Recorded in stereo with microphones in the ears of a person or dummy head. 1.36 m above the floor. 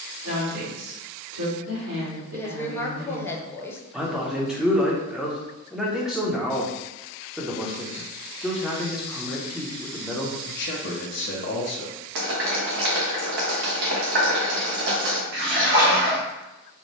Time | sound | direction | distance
0.2 | a woman speaking | 85° right | 1.6 m
2.3 | a woman speaking | 15° left (ahead or behind) | 0.6 m
3.9 | a man speaking | centre (ahead or behind) | 0.7 m
10.4 | a man speaking | 60° left (ahead or behind) | 0.9 m
12.2 | boiling | 60° right (ahead or behind) | 0.9 m
15.3 | a splash | 70° right (ahead or behind) | 1.9 m